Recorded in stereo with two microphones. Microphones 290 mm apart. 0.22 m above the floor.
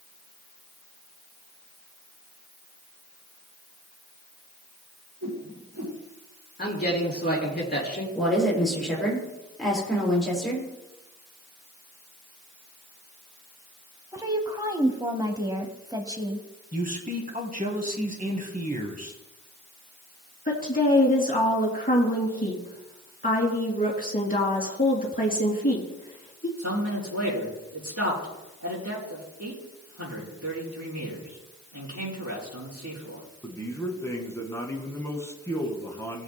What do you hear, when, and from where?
5.2 s a whoosh: 75° right (ahead or behind), 5 m
6.6 s a man speaking: 35° left (ahead or behind), 3.5 m
8.2 s a woman speaking: centre (ahead or behind), 5 m
14.1 s a woman speaking: 15° right (ahead or behind), 0.9 m
16.7 s a man speaking: 30° right (ahead or behind), 1.6 m
20.5 s a woman speaking: 30° left (ahead or behind), 3 m
26.6 s a man speaking: 75° right (ahead or behind), 5 m
33.4 s a man speaking: 10° left (ahead or behind), 1.9 m